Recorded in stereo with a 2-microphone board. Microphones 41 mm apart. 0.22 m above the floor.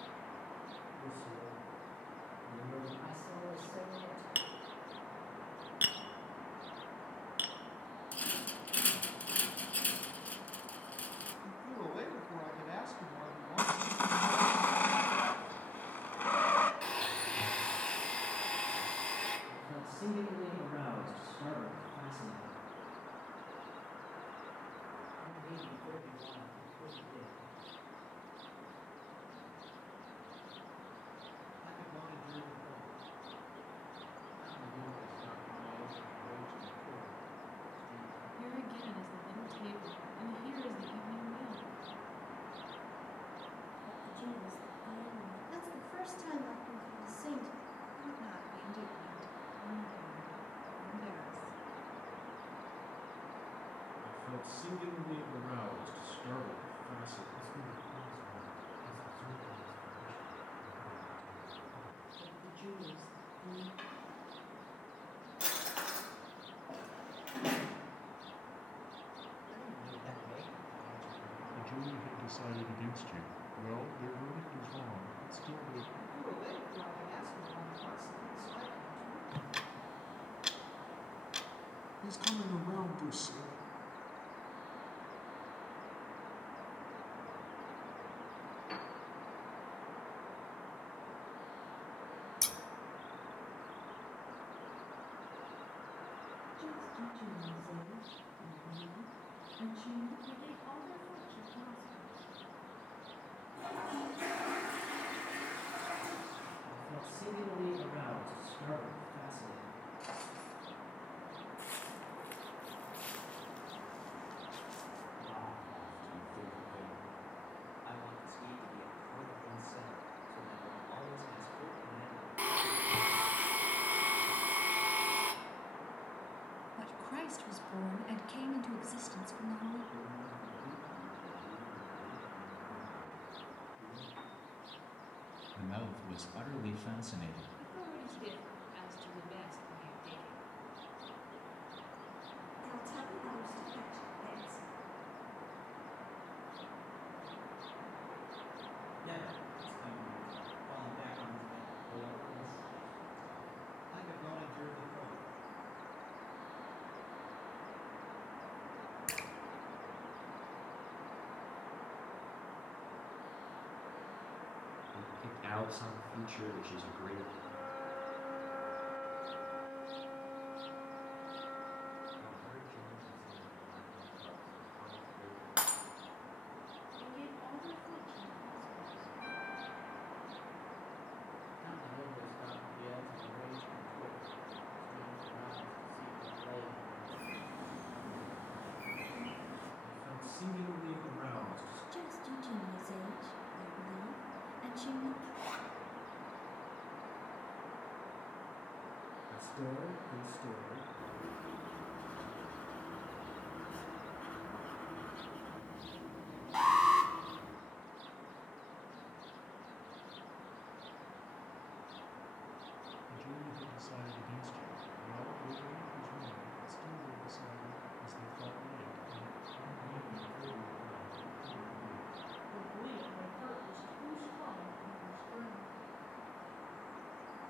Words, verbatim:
Singularly aroused, startled, fascinated. Maybe thirty-one, thirty-eight. I could want to dream of hope. Here again is the little table, and here is the evening meal. Jesus, that's the first time I've been called a saint. I'm not indignant. I felt singularly aroused, startled, fascinated. The Jews, the jury had decided against you. Well, their verdict is wrong. It's still the... You were late for I can ask you one question. He's coming around to see. Just do you and she knew that they all their fortunes prosperous. I felt singularly aroused, startled, fascinated. Christ was born and came into existence from the Holy Spirit. The mouth was utterly fascinated. Authorities differ as to the best way of digging. They'll tell you the most effective beds. Yeah, it's kind of falling back on the bed. I could go and observe the court. Picked out some feature which is a great singularly aroused. Just Eugenia's age, I believe. And she knew. Restored, restored. The jury had decided against you. Well, the jury was wrong, but still they decided as they thought right.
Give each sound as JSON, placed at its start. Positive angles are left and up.
{"t": 1.0, "sound": "a man speaking", "side_deg": -60, "distance_m": 3.0}
{"t": 3.0, "sound": "a woman speaking", "side_deg": -65, "distance_m": 7.0}
{"t": 4.3, "sound": "tapping", "side_deg": -60, "distance_m": 0.7}
{"t": 8.1, "sound": "a rattle", "side_deg": 40, "distance_m": 0.6}
{"t": 11.4, "sound": "a man speaking", "side_deg": 15, "distance_m": 1.2}
{"t": 13.6, "sound": "sawing", "side_deg": 50, "distance_m": 0.6}
{"t": 16.8, "sound": "a blender", "side_deg": 25, "distance_m": 1.3}
{"t": 19.5, "sound": "a man speaking", "side_deg": -20, "distance_m": 4.0}
{"t": 25.2, "sound": "a man speaking", "side_deg": -60, "distance_m": 7.0}
{"t": 31.6, "sound": "a man speaking", "side_deg": -70, "distance_m": 3.5}
{"t": 34.4, "sound": "a man speaking", "side_deg": 15, "distance_m": 5.5}
{"t": 38.4, "sound": "a woman speaking", "side_deg": 5, "distance_m": 1.7}
{"t": 43.9, "sound": "a woman speaking", "side_deg": 65, "distance_m": 4.0}
{"t": 45.5, "sound": "a woman speaking", "side_deg": -15, "distance_m": 3.0}
{"t": 48.0, "sound": "a woman speaking", "side_deg": -10, "distance_m": 2.0}
{"t": 54.0, "sound": "a man speaking", "side_deg": -40, "distance_m": 2.5}
{"t": 57.4, "sound": "a man speaking", "side_deg": 40, "distance_m": 3.5}
{"t": 62.2, "sound": "a woman speaking", "side_deg": -35, "distance_m": 2.5}
{"t": 63.8, "sound": "a drawer", "side_deg": -20, "distance_m": 3.5}
{"t": 69.5, "sound": "a man speaking", "side_deg": -15, "distance_m": 6.0}
{"t": 71.5, "sound": "a man speaking", "side_deg": 30, "distance_m": 1.1}
{"t": 76.0, "sound": "a man speaking", "side_deg": -10, "distance_m": 2.5}
{"t": 79.3, "sound": "ticking", "side_deg": -15, "distance_m": 0.6}
{"t": 82.0, "sound": "a woman speaking", "side_deg": 0, "distance_m": 1.5}
{"t": 88.7, "sound": "a piano", "side_deg": 5, "distance_m": 2.5}
{"t": 92.4, "sound": "scissors", "side_deg": 15, "distance_m": 0.5}
{"t": 96.6, "sound": "a woman speaking", "side_deg": -20, "distance_m": 4.0}
{"t": 100.3, "sound": "a woman speaking", "side_deg": 50, "distance_m": 2.0}
{"t": 103.5, "sound": "a toilet flushing", "side_deg": -70, "distance_m": 5.5}
{"t": 106.7, "sound": "a man speaking", "side_deg": -70, "distance_m": 3.5}
{"t": 110.0, "sound": "a drawer", "side_deg": 20, "distance_m": 2.5}
{"t": 111.6, "sound": "footsteps", "side_deg": 75, "distance_m": 1.0}
{"t": 115.2, "sound": "a man speaking", "side_deg": 25, "distance_m": 4.5}
{"t": 117.8, "sound": "a man speaking", "side_deg": 65, "distance_m": 6.0}
{"t": 122.4, "sound": "a blender", "side_deg": -45, "distance_m": 0.8}
{"t": 126.8, "sound": "a woman speaking", "side_deg": 10, "distance_m": 1.2}
{"t": 129.9, "sound": "a man speaking", "side_deg": -55, "distance_m": 4.5}
{"t": 134.2, "sound": "a piano", "side_deg": 5, "distance_m": 4.0}
{"t": 135.6, "sound": "a man speaking", "side_deg": -10, "distance_m": 1.1}
{"t": 137.6, "sound": "a woman speaking", "side_deg": -5, "distance_m": 2.5}
{"t": 142.6, "sound": "a woman speaking", "side_deg": -40, "distance_m": 8.0}
{"t": 149.0, "sound": "a man speaking", "side_deg": -75, "distance_m": 7.5}
{"t": 151.8, "sound": "a man speaking", "side_deg": -60, "distance_m": 7.5}
{"t": 153.9, "sound": "a man speaking", "side_deg": -50, "distance_m": 4.0}
{"t": 159.1, "sound": "a splash", "side_deg": 10, "distance_m": 1.2}
{"t": 164.9, "sound": "a man speaking", "side_deg": -30, "distance_m": 2.5}
{"t": 167.3, "sound": "a flute", "side_deg": -25, "distance_m": 8.0}
{"t": 172.2, "sound": "a man speaking", "side_deg": -40, "distance_m": 5.0}
{"t": 175.6, "sound": "breaking glass", "side_deg": -30, "distance_m": 1.7}
{"t": 177.0, "sound": "a woman speaking", "side_deg": -25, "distance_m": 4.0}
{"t": 179.2, "sound": "a piano", "side_deg": -80, "distance_m": 6.0}
{"t": 181.6, "sound": "a man speaking", "side_deg": 60, "distance_m": 4.0}
{"t": 187.1, "sound": "a bird", "side_deg": -65, "distance_m": 1.7}
{"t": 189.8, "sound": "a man speaking", "side_deg": -50, "distance_m": 3.0}
{"t": 191.9, "sound": "a woman speaking", "side_deg": 0, "distance_m": 1.8}
{"t": 195.2, "sound": "a zipper", "side_deg": 30, "distance_m": 5.0}
{"t": 199.3, "sound": "a man speaking", "side_deg": 55, "distance_m": 2.5}
{"t": 201.0, "sound": "writing", "side_deg": 40, "distance_m": 1.9}
{"t": 206.5, "sound": "an alarm", "side_deg": -15, "distance_m": 1.7}
{"t": 213.1, "sound": "a man speaking", "side_deg": 0, "distance_m": 1.8}
{"t": 219.6, "sound": "a man speaking", "side_deg": -10, "distance_m": 8.5}
{"t": 222.5, "sound": "a woman speaking", "side_deg": -75, "distance_m": 5.0}